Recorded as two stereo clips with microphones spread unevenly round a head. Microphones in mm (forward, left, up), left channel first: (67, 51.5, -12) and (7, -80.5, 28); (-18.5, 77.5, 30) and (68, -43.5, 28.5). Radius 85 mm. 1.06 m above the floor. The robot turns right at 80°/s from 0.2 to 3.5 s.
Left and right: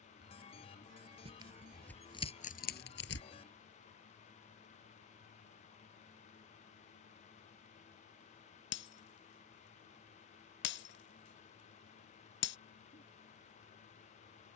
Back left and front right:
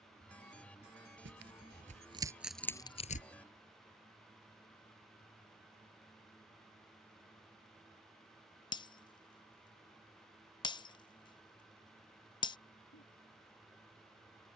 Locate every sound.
1.2 s tearing paper: 65° right; by 3.3 s 95° left
8.7 s breaking glass: 65° left
12.9 s a giggle: 120° left